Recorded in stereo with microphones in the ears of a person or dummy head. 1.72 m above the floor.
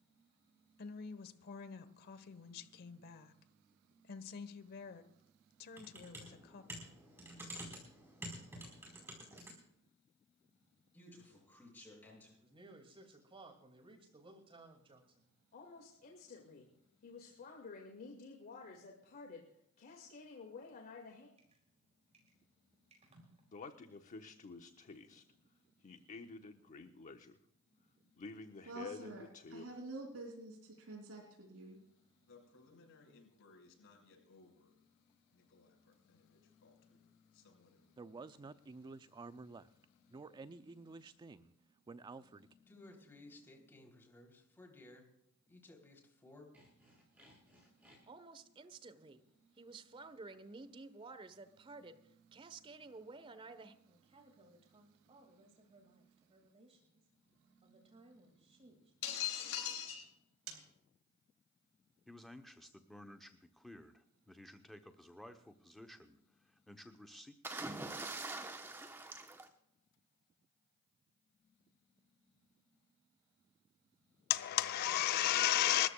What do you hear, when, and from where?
0.8 s a woman speaking: 60° left (ahead or behind), 1.3 m
5.8 s typing on a keyboard: 10° right (ahead or behind), 4.5 m
10.9 s a man speaking: 15° left (ahead or behind), 7.5 m
12.4 s a man speaking: 30° right (ahead or behind), 2.5 m
15.5 s a woman speaking: 45° left (ahead or behind), 2 m
21.4 s dripping: 35° right (ahead or behind), 4.5 m
23.5 s a man speaking: 40° left (ahead or behind), 1.1 m
28.6 s a woman speaking: 85° right, 3.5 m
32.3 s a man speaking: 75° left (ahead or behind), 6.5 m
38.0 s a man speaking: 25° right (ahead or behind), 0.5 m
42.7 s a man speaking: 15° left (ahead or behind), 3.5 m
46.5 s sawing: 5° right (ahead or behind), 8 m
48.1 s a woman speaking: 25° right (ahead or behind), 1.1 m
53.9 s a woman speaking: 30° right (ahead or behind), 2.5 m
59.0 s breaking glass: 75° left (ahead or behind), 5.5 m
60.5 s a snare drum: 75° right (ahead or behind), 3.5 m
62.1 s a man speaking: centre (ahead or behind), 0.9 m
67.4 s a splash: 10° right (ahead or behind), 1.1 m
74.3 s a blender: 60° left (ahead or behind), 0.7 m